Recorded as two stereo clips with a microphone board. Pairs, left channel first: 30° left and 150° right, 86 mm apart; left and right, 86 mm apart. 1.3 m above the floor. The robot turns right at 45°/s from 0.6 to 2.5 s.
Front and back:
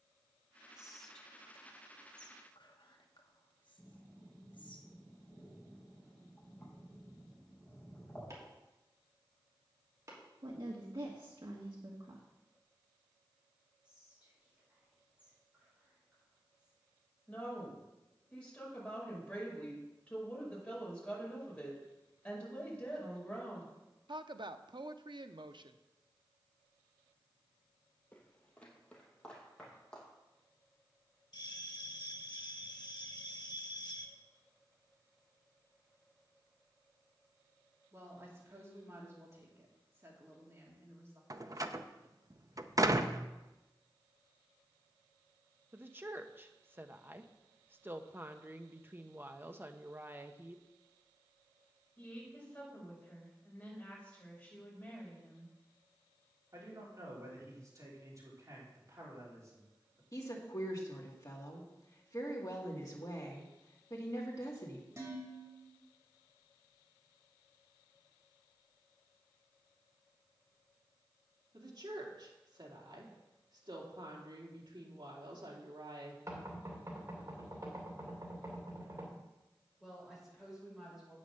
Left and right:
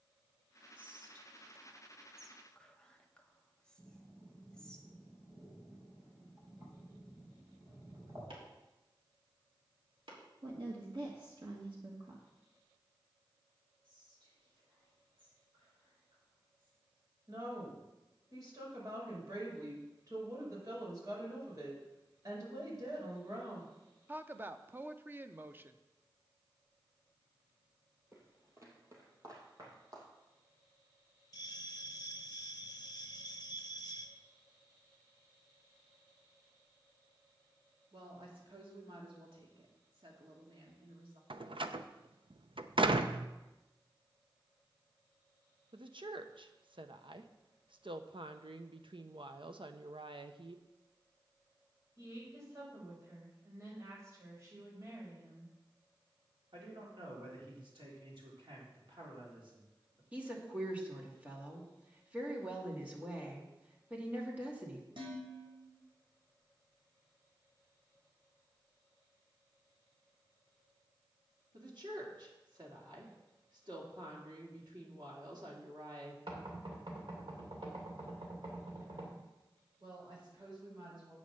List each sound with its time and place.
0.8 s whispering: 70° right, 1.5 m; by 4.8 s 10° left, 1.5 m
3.8 s breathing: 45° right, 5.5 m
8.3 s chopping: 95° right, 3 m
10.4 s a woman speaking: 115° right, 1.7 m
13.8 s whispering: 75° right, 5 m
17.3 s a woman speaking: 45° right, 5.5 m
24.1 s a woman speaking: 155° right, 0.6 m
28.1 s footsteps: 35° right, 2 m; by 30.1 s 50° right, 3.5 m
31.3 s a bell: 50° left, 1.2 m
37.9 s a woman speaking: 90° right, 2.5 m
41.3 s a door slam: 100° right, 0.6 m
45.7 s a woman speaking: 85° right, 0.8 m
52.0 s a woman speaking: 40° right, 5.5 m
56.5 s a man speaking: 100° right, 3.5 m
60.1 s a woman speaking: 15° right, 2.5 m
65.0 s dishes clattering: 95° right, 3.5 m
71.5 s a woman speaking: 120° right, 2.5 m
76.3 s knocking: 100° right, 2.5 m
79.8 s a woman speaking: 60° right, 6.5 m